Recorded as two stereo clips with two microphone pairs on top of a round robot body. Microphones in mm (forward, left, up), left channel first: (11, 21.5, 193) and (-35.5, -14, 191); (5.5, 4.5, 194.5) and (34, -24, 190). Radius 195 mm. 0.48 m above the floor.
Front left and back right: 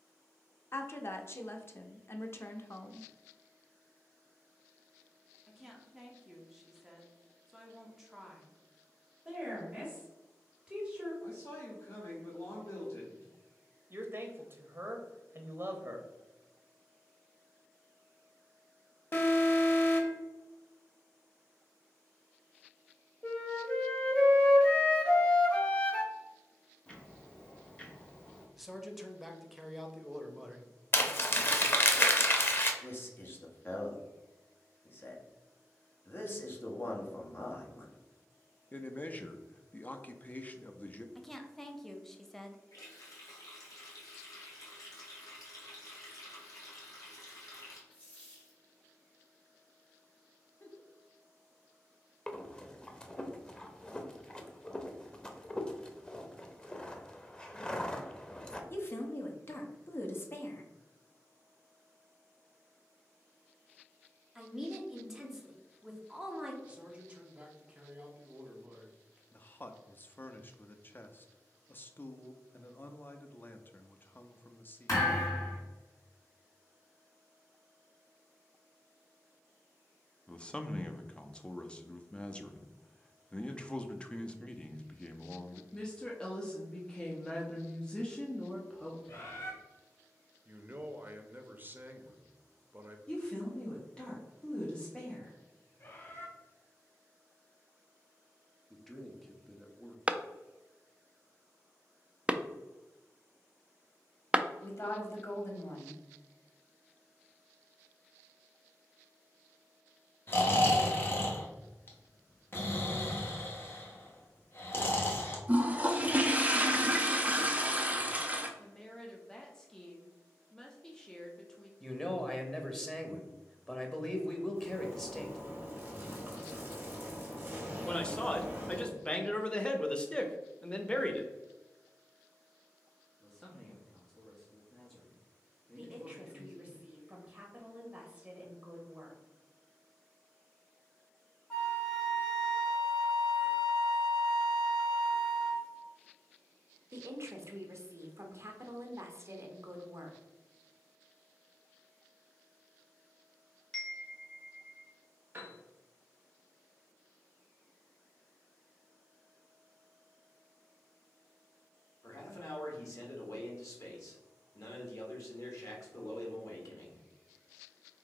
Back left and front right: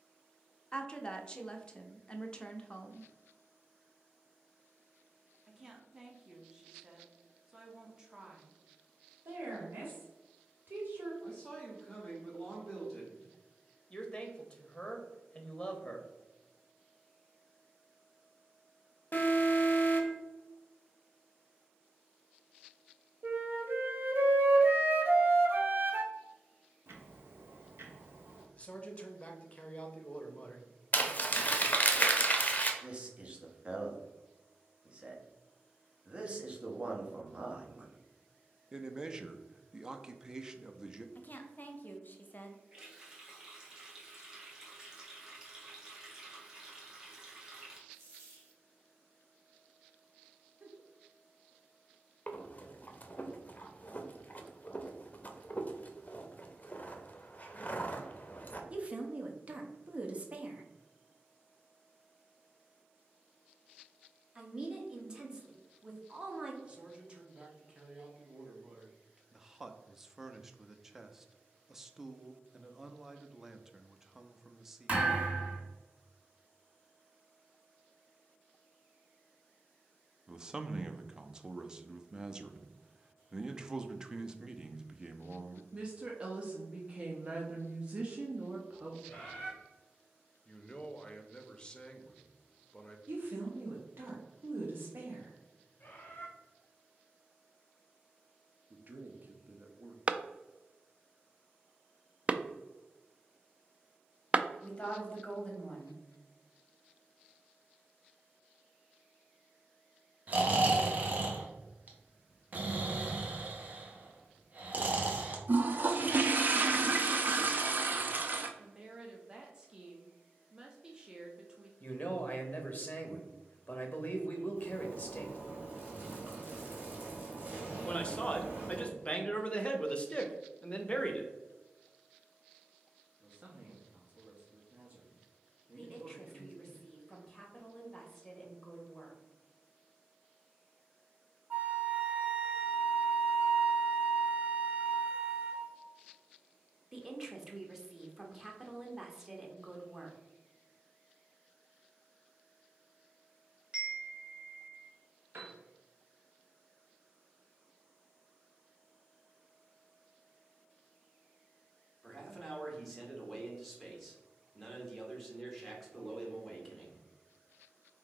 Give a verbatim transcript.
After that, she left him and returned home. I can't thank you, she said, so I won't try. There, miss. Teacher, I saw you coming, but Longbill didn't. You're thankful to her, and you love her. The sergeant turned back to carry out the order, muttering, "This is the fellow," he said. "This is the one for my money." In a measure, the occupation of the ju- I can't thank you, she said. You fill me with dark blue despair. I mean it intensely, with all my... The sergeant turned back to carry out the order, muttering. The hut was furnished with a chest, a stool, and an unlighted lantern which hung from the ceiling. The summoning of the council rested with Mazarin, and the intervals between its meetings became long. Mister Ellison became neither musician nor poet. You know I am never sanguine, but I... You fill me with dark blue despair. The drink had been at work. We thought of the golden one. The merit of that scheme must be shared between... You know I am never sanguine, but I believe we will carry the state. When I saw it, I just banged it over the head with a stick, and then buried it. The summoning of the council rested with Mazarin. The interest we receive from capital invested in good work. The interest we receive from capital invested in good work. For half an hour, he sent it away into space, none of the others in their shacks below him awakening.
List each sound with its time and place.
0.7 s a woman speaking: 65° left, 0.8 m
5.5 s a woman speaking: 65° right, 1.2 m
9.2 s a woman speaking: 70° right, 2 m
11.2 s a man speaking: 55° left, 1.7 m
13.9 s a man speaking: 155° right, 0.9 m
19.1 s an alarm: 90° left, 0.8 m
23.2 s a flute: 30° right, 1.0 m
26.9 s ticking: 35° right, 1.0 m
28.6 s a man speaking: 140° left, 0.9 m
30.9 s crumpling: 85° left, 0.8 m
32.8 s a man speaking: straight ahead, 1.3 m
38.7 s a man speaking: straight ahead, 0.7 m
41.1 s a woman speaking: 125° left, 0.8 m
42.7 s a running tap: 30° left, 1.5 m
47.9 s a dropped coin: 25° right, 0.5 m
50.6 s a giggle: 15° right, 0.9 m
52.3 s breathing: 105° left, 0.8 m
58.7 s a woman speaking: straight ahead, 1.1 m
64.3 s a woman speaking: 65° right, 1.3 m
66.6 s a man speaking: 85° right, 1.4 m
69.3 s a man speaking: 15° left, 0.7 m
74.9 s a thud: 15° left, 2 m
80.3 s a man speaking: 15° right, 0.7 m
85.7 s a woman speaking: 30° right, 1.0 m
89.1 s a bird: 70° left, 2.0 m
90.5 s a man speaking: 160° right, 0.8 m
93.1 s a woman speaking: 35° right, 1.2 m
95.8 s a bird: 90° left, 0.9 m
98.7 s a man speaking: 50° right, 0.9 m
100.1 s a clap: 80° right, 0.5 m
104.6 s a woman speaking: 70° left, 1.4 m
110.3 s snoring: 5° right, 1.1 m
115.5 s a toilet flushing: 80° right, 0.7 m
118.6 s a woman speaking: 30° right, 0.9 m
121.8 s a man speaking: 105° left, 1.0 m
124.6 s a zipper: 85° right, 1.8 m
127.8 s a man speaking: 95° left, 0.9 m
133.2 s a man speaking: 45° right, 1.3 m
135.8 s a woman speaking: 145° right, 1.3 m
141.5 s a flute: 40° right, 1.5 m
146.9 s a woman speaking: 120° right, 1.1 m
153.7 s a chime: 35° right, 1.4 m
155.3 s a piano: 80° right, 1.1 m
162.0 s a man speaking: 45° left, 1.8 m